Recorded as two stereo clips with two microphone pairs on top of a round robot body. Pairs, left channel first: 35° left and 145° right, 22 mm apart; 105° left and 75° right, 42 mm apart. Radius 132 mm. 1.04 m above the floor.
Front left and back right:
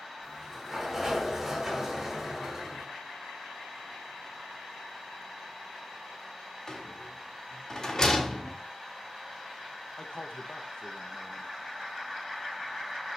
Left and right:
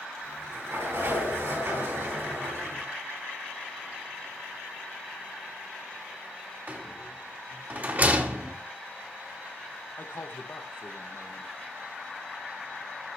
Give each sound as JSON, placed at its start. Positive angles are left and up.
{"t": 0.2, "sound": "a sliding door", "azimuth_deg": -70, "distance_m": 7.5}
{"t": 6.7, "sound": "a rattle", "azimuth_deg": -30, "distance_m": 2.5}
{"t": 10.0, "sound": "a man speaking", "azimuth_deg": 80, "distance_m": 1.2}